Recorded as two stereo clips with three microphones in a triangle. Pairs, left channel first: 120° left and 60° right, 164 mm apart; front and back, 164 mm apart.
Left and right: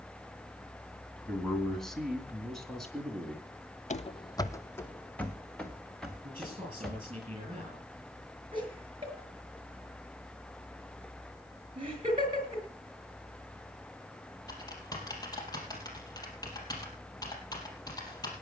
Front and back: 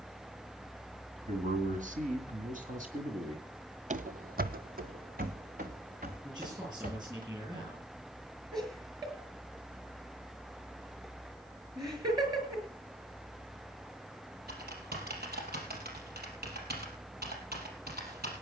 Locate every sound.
1.3 s a man speaking: 155° right, 2 m; by 3.4 s 150° right, 4 m
3.9 s running footsteps: 150° left, 0.5 m; by 7.2 s 150° right, 3.5 m
6.2 s a man speaking: 115° right, 8.5 m
8.5 s laughter: 120° right, 5 m
14.5 s typing on a keyboard: 175° right, 3.5 m